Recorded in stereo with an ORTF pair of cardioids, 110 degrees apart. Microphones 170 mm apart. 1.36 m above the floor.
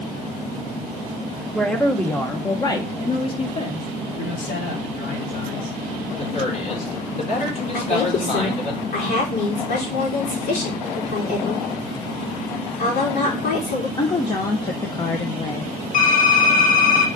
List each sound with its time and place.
1.5 s a woman speaking: straight ahead, 1.7 m; by 3.9 s 40° left, 2.5 m
4.2 s a man speaking: 65° left, 4 m
6.2 s a man speaking: 40° left, 4 m
7.7 s a woman speaking: 65° left, 5 m
14.0 s a woman speaking: 25° left, 1.1 m
15.9 s typing on a keyboard: 50° left, 1.7 m